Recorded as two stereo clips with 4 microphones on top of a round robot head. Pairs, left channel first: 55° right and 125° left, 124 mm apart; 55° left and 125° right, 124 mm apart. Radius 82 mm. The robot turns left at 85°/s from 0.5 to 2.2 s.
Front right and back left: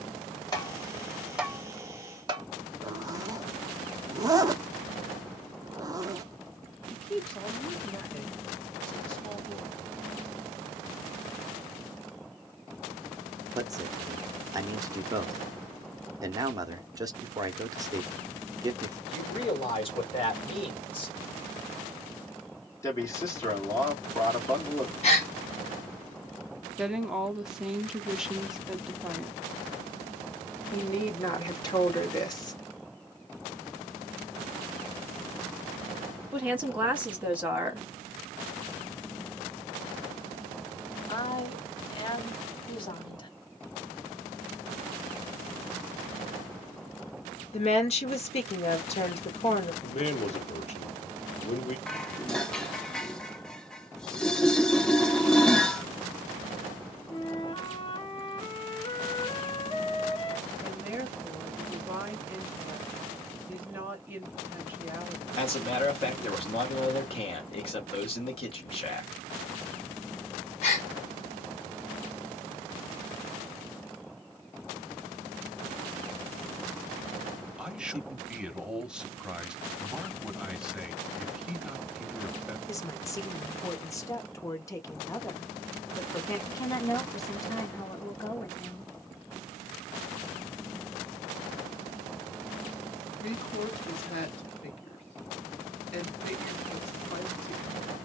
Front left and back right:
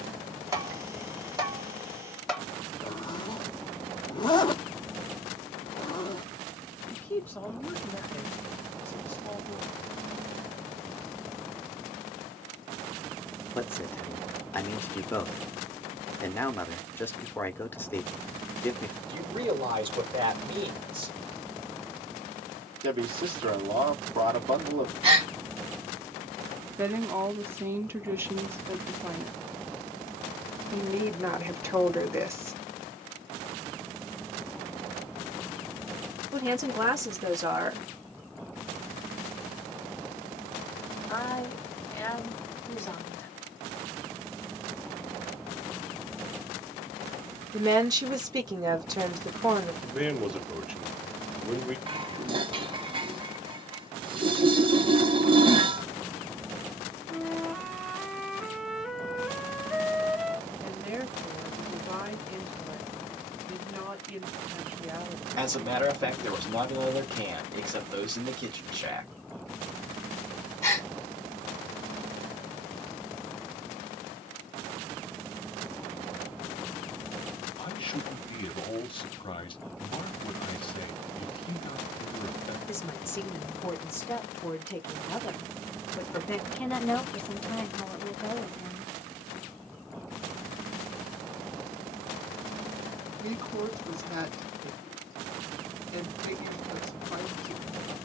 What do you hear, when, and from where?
0.5 s tapping: 80° right, 1.1 m; by 2.5 s 135° left, 1.1 m
2.8 s a zipper: 80° left, 0.5 m
6.9 s a man speaking: 10° left, 1.0 m
13.6 s a man speaking: 105° left, 0.8 m
19.1 s a man speaking: 90° right, 1.7 m
22.8 s a man speaking: 105° right, 1.8 m
25.0 s a gasp: 85° right, 1.3 m
26.8 s a woman speaking: 155° right, 0.7 m
30.7 s a woman speaking: 75° right, 1.2 m
36.3 s a woman speaking: 160° right, 1.4 m
41.1 s a woman speaking: 15° right, 1.5 m
47.5 s a woman speaking: 75° right, 1.3 m
49.8 s a man speaking: 45° right, 1.2 m
51.9 s dishes clattering: 135° right, 0.6 m
57.1 s a flute: 40° right, 0.8 m
60.6 s a woman speaking: straight behind, 1.2 m
65.4 s a man speaking: 80° right, 1.9 m
70.6 s a gasp: 15° right, 1.1 m
77.6 s a man speaking: 45° left, 0.9 m
82.7 s a woman speaking: 5° right, 0.9 m
86.5 s a woman speaking: 20° right, 1.0 m
93.2 s a woman speaking: 80° right, 1.9 m